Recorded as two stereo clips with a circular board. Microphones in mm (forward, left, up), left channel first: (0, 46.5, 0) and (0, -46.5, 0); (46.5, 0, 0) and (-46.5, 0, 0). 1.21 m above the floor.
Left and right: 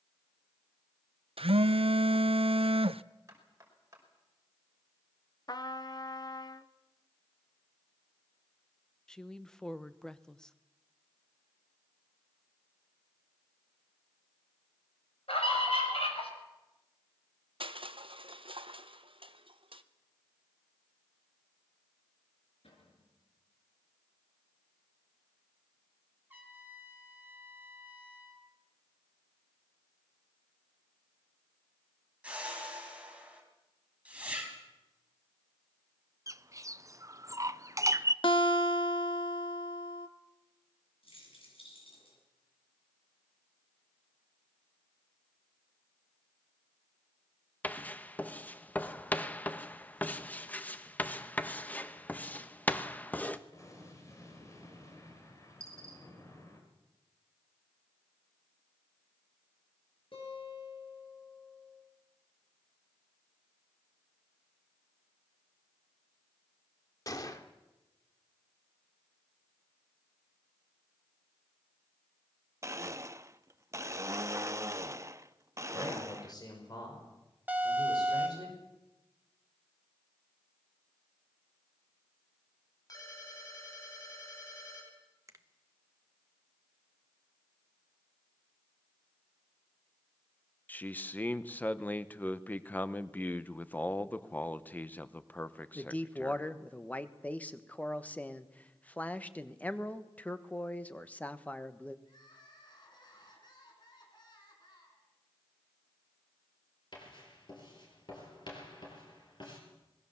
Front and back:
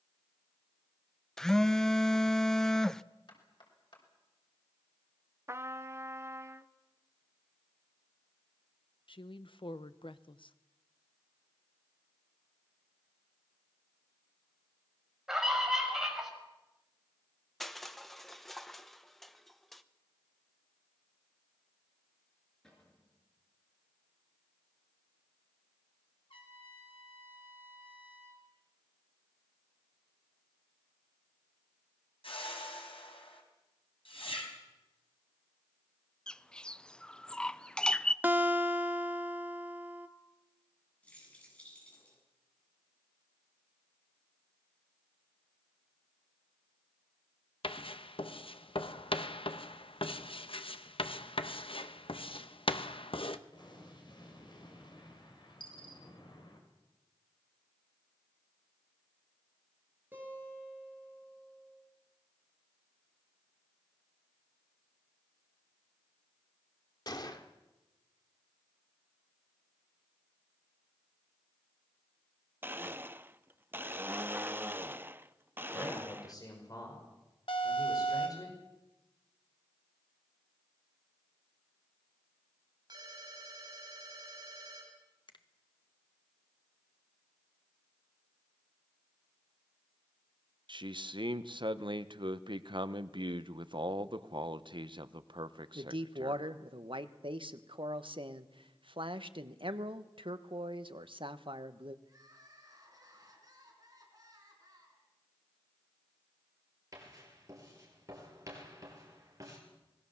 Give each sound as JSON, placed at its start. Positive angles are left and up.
{"t": 1.4, "sound": "a phone buzzing", "azimuth_deg": -85, "distance_m": 0.5}
{"t": 3.3, "sound": "knocking", "azimuth_deg": -30, "distance_m": 5.0}
{"t": 5.5, "sound": "a trumpet", "azimuth_deg": 125, "distance_m": 0.9}
{"t": 9.1, "sound": "a woman speaking", "azimuth_deg": 10, "distance_m": 1.0}
{"t": 15.3, "sound": "a scream", "azimuth_deg": 95, "distance_m": 5.5}
{"t": 17.6, "sound": "crushing", "azimuth_deg": -85, "distance_m": 1.0}
{"t": 22.6, "sound": "a cupboard door", "azimuth_deg": 85, "distance_m": 8.5}
{"t": 26.3, "sound": "a trumpet", "azimuth_deg": -20, "distance_m": 5.0}
{"t": 32.2, "sound": "a whoosh", "azimuth_deg": -10, "distance_m": 4.0}
{"t": 36.3, "sound": "a bird", "azimuth_deg": -75, "distance_m": 0.6}
{"t": 38.2, "sound": "a guitar", "azimuth_deg": 110, "distance_m": 1.2}
{"t": 41.0, "sound": "keys jangling", "azimuth_deg": 75, "distance_m": 8.5}
{"t": 47.6, "sound": "writing", "azimuth_deg": 20, "distance_m": 1.0}
{"t": 53.5, "sound": "an explosion", "azimuth_deg": 35, "distance_m": 4.5}
{"t": 55.6, "sound": "a dropped coin", "azimuth_deg": -35, "distance_m": 4.5}
{"t": 60.1, "sound": "a guitar", "azimuth_deg": 110, "distance_m": 9.0}
{"t": 67.1, "sound": "a gunshot", "azimuth_deg": 40, "distance_m": 1.8}
{"t": 72.6, "sound": "a blender", "azimuth_deg": -125, "distance_m": 0.6}
{"t": 75.7, "sound": "a man speaking", "azimuth_deg": 50, "distance_m": 5.5}
{"t": 77.5, "sound": "an alarm", "azimuth_deg": -20, "distance_m": 4.0}
{"t": 82.9, "sound": "a ringtone", "azimuth_deg": 140, "distance_m": 7.0}
{"t": 85.3, "sound": "a finger snap", "azimuth_deg": -35, "distance_m": 1.4}
{"t": 90.7, "sound": "a man speaking", "azimuth_deg": 160, "distance_m": 0.9}
{"t": 95.8, "sound": "a man speaking", "azimuth_deg": 165, "distance_m": 1.3}
{"t": 102.0, "sound": "crying", "azimuth_deg": 130, "distance_m": 5.5}
{"t": 106.9, "sound": "writing", "azimuth_deg": 125, "distance_m": 6.0}